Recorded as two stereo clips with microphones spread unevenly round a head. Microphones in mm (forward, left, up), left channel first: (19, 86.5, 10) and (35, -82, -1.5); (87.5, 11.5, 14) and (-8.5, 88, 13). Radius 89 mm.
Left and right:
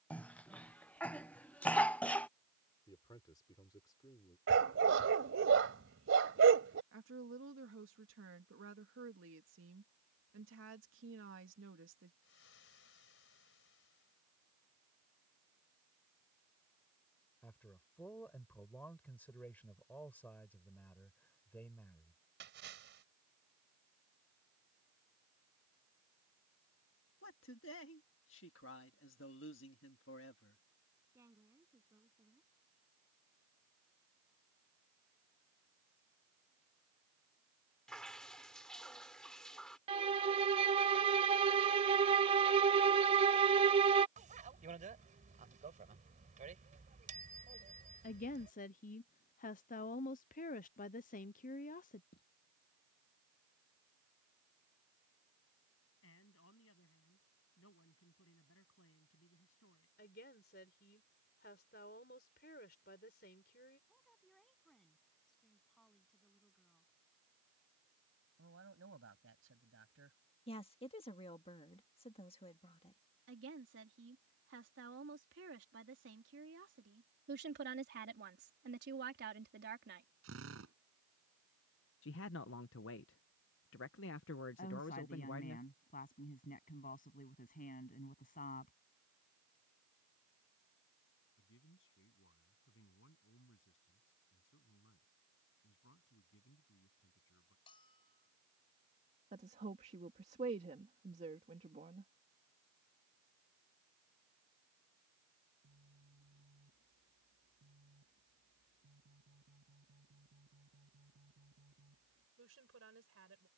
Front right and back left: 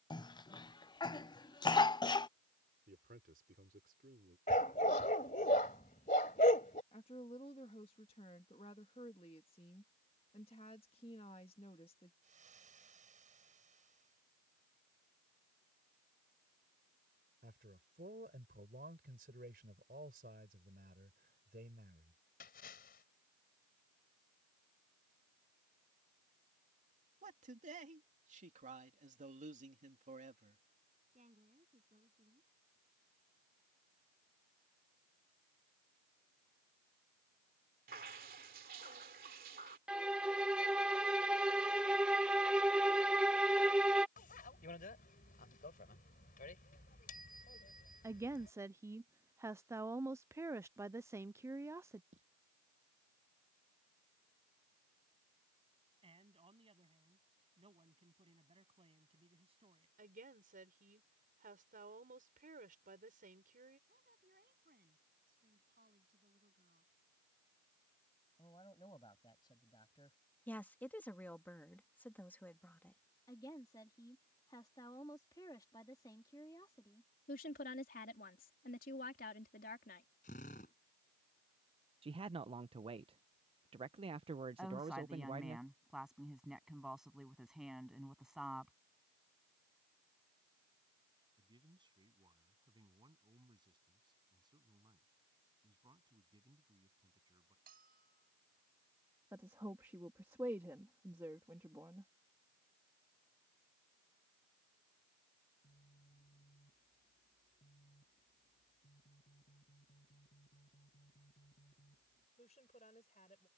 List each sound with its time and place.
0.1 s a cough: 10° left
2.9 s a man speaking: 165° left
4.5 s a dog barking: 85° right
6.9 s a woman speaking: 100° right
12.2 s frying: 125° left
17.4 s a man speaking: 175° left
22.4 s a splash: 65° right
27.2 s a man speaking: 125° left
31.1 s a woman speaking: 160° right
37.9 s dripping: straight behind
39.9 s a violin: 135° right
44.2 s a bicycle bell: 40° right
48.0 s a woman speaking: 80° left
52.1 s footsteps: 125° left
56.0 s a man speaking: 100° left
60.0 s a woman speaking: 135° left
63.9 s a woman speaking: straight behind
68.4 s a man speaking: 110° right
70.5 s a woman speaking: 40° left
73.3 s a woman speaking: 110° right
77.3 s a woman speaking: 60° right
80.2 s a drill: 90° right
82.0 s a man speaking: 95° left
84.6 s a woman speaking: 55° left
91.4 s a man speaking: 90° left
97.7 s a bell: 160° left
99.3 s a woman speaking: 140° right
105.6 s a phone buzzing: 80° right
112.4 s a woman speaking: 95° right